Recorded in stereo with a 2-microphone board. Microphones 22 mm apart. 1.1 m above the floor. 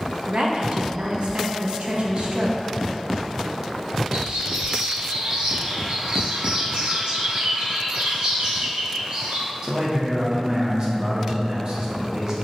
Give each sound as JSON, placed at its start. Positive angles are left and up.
{"t": 0.3, "sound": "a woman speaking", "side_deg": -55, "distance_m": 0.5}
{"t": 4.1, "sound": "a bird", "side_deg": -45, "distance_m": 0.7}
{"t": 9.6, "sound": "a man speaking", "side_deg": -30, "distance_m": 0.8}